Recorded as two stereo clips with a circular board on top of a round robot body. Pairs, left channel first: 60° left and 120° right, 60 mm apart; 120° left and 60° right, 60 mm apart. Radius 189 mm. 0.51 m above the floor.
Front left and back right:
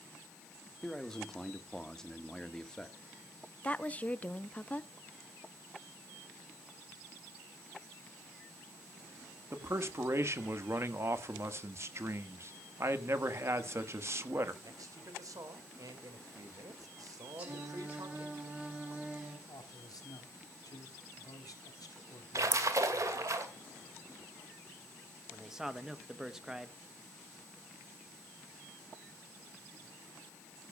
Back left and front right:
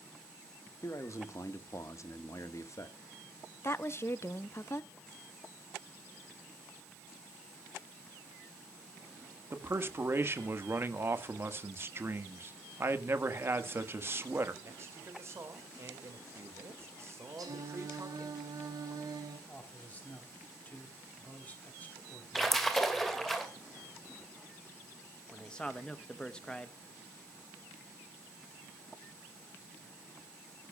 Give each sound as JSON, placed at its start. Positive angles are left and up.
{"t": 0.8, "sound": "a man speaking", "azimuth_deg": 140, "distance_m": 1.8}
{"t": 3.6, "sound": "a woman speaking", "azimuth_deg": 115, "distance_m": 1.0}
{"t": 9.5, "sound": "a man speaking", "azimuth_deg": -95, "distance_m": 1.8}
{"t": 14.6, "sound": "a man speaking", "azimuth_deg": -105, "distance_m": 2.5}
{"t": 17.4, "sound": "singing", "azimuth_deg": -55, "distance_m": 6.5}
{"t": 19.5, "sound": "a man speaking", "azimuth_deg": 55, "distance_m": 4.0}
{"t": 22.4, "sound": "a splash", "azimuth_deg": -155, "distance_m": 2.5}
{"t": 25.3, "sound": "a man speaking", "azimuth_deg": 170, "distance_m": 1.2}